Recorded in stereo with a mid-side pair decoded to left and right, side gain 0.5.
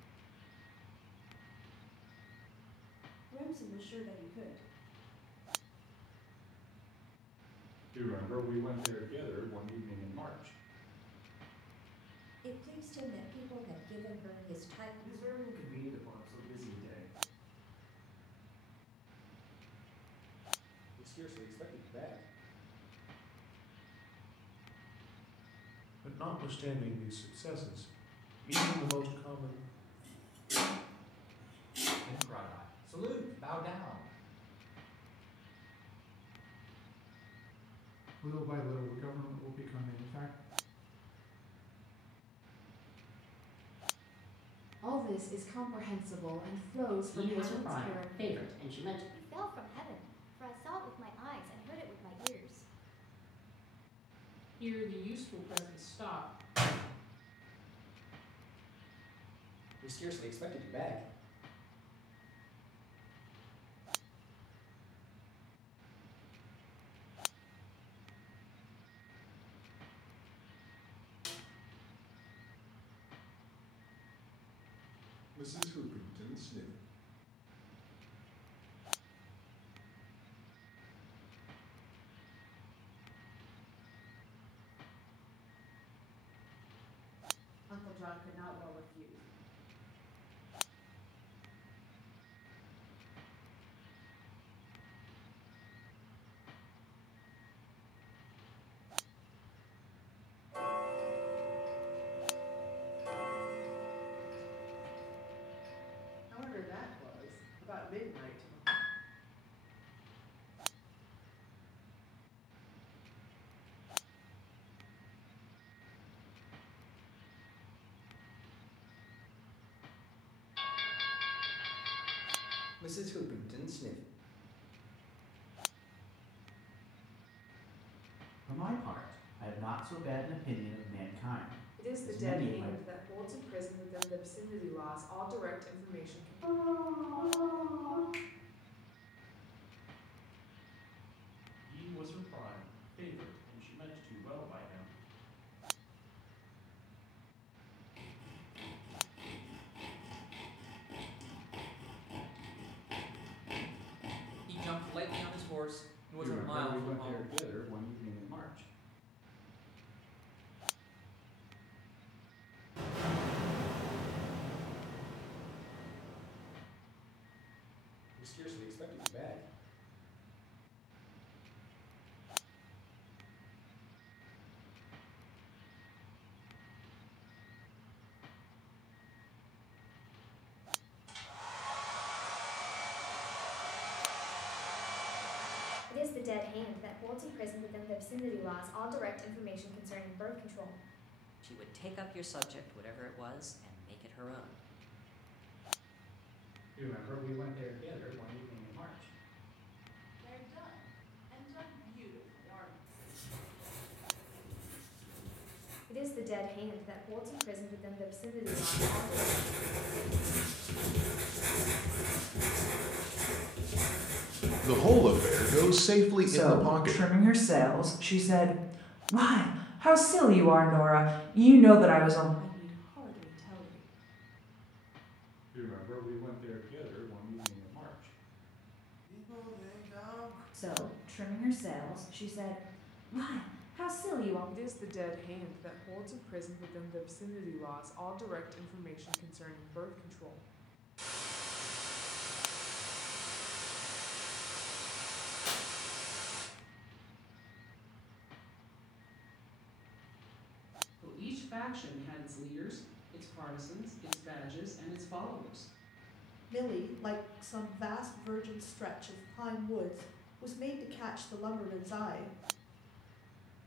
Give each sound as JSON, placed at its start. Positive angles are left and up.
{"t": 3.3, "sound": "a woman speaking", "azimuth_deg": 30, "distance_m": 1.0}
{"t": 7.9, "sound": "a man speaking", "azimuth_deg": -60, "distance_m": 0.9}
{"t": 12.4, "sound": "a woman speaking", "azimuth_deg": -65, "distance_m": 0.7}
{"t": 15.0, "sound": "a man speaking", "azimuth_deg": -40, "distance_m": 1.1}
{"t": 21.0, "sound": "a man speaking", "azimuth_deg": -35, "distance_m": 0.5}
{"t": 26.0, "sound": "a man speaking", "azimuth_deg": 30, "distance_m": 0.9}
{"t": 28.5, "sound": "chopping", "azimuth_deg": -35, "distance_m": 1.5}
{"t": 32.1, "sound": "a man speaking", "azimuth_deg": -10, "distance_m": 1.2}
{"t": 38.2, "sound": "a man speaking", "azimuth_deg": 25, "distance_m": 1.5}
{"t": 44.8, "sound": "a woman speaking", "azimuth_deg": -55, "distance_m": 0.7}
{"t": 47.1, "sound": "a woman speaking", "azimuth_deg": -30, "distance_m": 1.4}
{"t": 49.1, "sound": "a woman speaking", "azimuth_deg": -40, "distance_m": 0.7}
{"t": 54.6, "sound": "a woman speaking", "azimuth_deg": 35, "distance_m": 0.9}
{"t": 56.6, "sound": "a door slam", "azimuth_deg": -45, "distance_m": 1.6}
{"t": 59.8, "sound": "a man speaking", "azimuth_deg": -55, "distance_m": 0.9}
{"t": 71.2, "sound": "a snare drum", "azimuth_deg": 55, "distance_m": 0.6}
{"t": 75.3, "sound": "a man speaking", "azimuth_deg": -50, "distance_m": 1.0}
{"t": 87.7, "sound": "a woman speaking", "azimuth_deg": 0, "distance_m": 0.7}
{"t": 100.5, "sound": "ticking", "azimuth_deg": -50, "distance_m": 1.6}
{"t": 106.3, "sound": "a woman speaking", "azimuth_deg": 0, "distance_m": 1.0}
{"t": 108.7, "sound": "a piano", "azimuth_deg": 30, "distance_m": 0.6}
{"t": 120.6, "sound": "a bell", "azimuth_deg": 30, "distance_m": 0.7}
{"t": 122.8, "sound": "a man speaking", "azimuth_deg": 25, "distance_m": 0.9}
{"t": 128.5, "sound": "a man speaking", "azimuth_deg": -45, "distance_m": 1.7}
{"t": 131.8, "sound": "a woman speaking", "azimuth_deg": 5, "distance_m": 1.2}
{"t": 136.4, "sound": "an alarm", "azimuth_deg": 0, "distance_m": 1.3}
{"t": 138.1, "sound": "a finger snap", "azimuth_deg": 15, "distance_m": 1.3}
{"t": 141.7, "sound": "a woman speaking", "azimuth_deg": -50, "distance_m": 1.4}
{"t": 148.0, "sound": "sawing", "azimuth_deg": 10, "distance_m": 0.9}
{"t": 154.5, "sound": "a man speaking", "azimuth_deg": -60, "distance_m": 0.6}
{"t": 156.2, "sound": "a man speaking", "azimuth_deg": 45, "distance_m": 1.0}
{"t": 162.8, "sound": "an explosion", "azimuth_deg": -70, "distance_m": 0.8}
{"t": 168.2, "sound": "a man speaking", "azimuth_deg": 10, "distance_m": 1.2}
{"t": 181.1, "sound": "a hair dryer", "azimuth_deg": -45, "distance_m": 0.8}
{"t": 185.9, "sound": "a woman speaking", "azimuth_deg": 70, "distance_m": 0.6}
{"t": 191.4, "sound": "a man speaking", "azimuth_deg": 15, "distance_m": 0.5}
{"t": 196.8, "sound": "a man speaking", "azimuth_deg": -40, "distance_m": 1.4}
{"t": 200.2, "sound": "a woman speaking", "azimuth_deg": -50, "distance_m": 1.4}
{"t": 202.9, "sound": "writing", "azimuth_deg": -45, "distance_m": 1.6}
{"t": 205.9, "sound": "a woman speaking", "azimuth_deg": 25, "distance_m": 0.9}
{"t": 208.5, "sound": "writing", "azimuth_deg": -65, "distance_m": 1.1}
{"t": 214.6, "sound": "a man speaking", "azimuth_deg": -35, "distance_m": 0.5}
{"t": 216.3, "sound": "a woman speaking", "azimuth_deg": -30, "distance_m": 0.8}
{"t": 222.4, "sound": "a woman speaking", "azimuth_deg": -25, "distance_m": 1.0}
{"t": 225.5, "sound": "a man speaking", "azimuth_deg": 50, "distance_m": 0.8}
{"t": 229.1, "sound": "singing", "azimuth_deg": -25, "distance_m": 1.4}
{"t": 230.5, "sound": "a woman speaking", "azimuth_deg": 15, "distance_m": 0.7}
{"t": 234.5, "sound": "a woman speaking", "azimuth_deg": 0, "distance_m": 0.6}
{"t": 241.0, "sound": "a hiss", "azimuth_deg": -45, "distance_m": 1.4}
{"t": 245.4, "sound": "tearing paper", "azimuth_deg": 50, "distance_m": 0.8}
{"t": 251.0, "sound": "a woman speaking", "azimuth_deg": -30, "distance_m": 1.1}
{"t": 256.5, "sound": "a woman speaking", "azimuth_deg": 50, "distance_m": 0.8}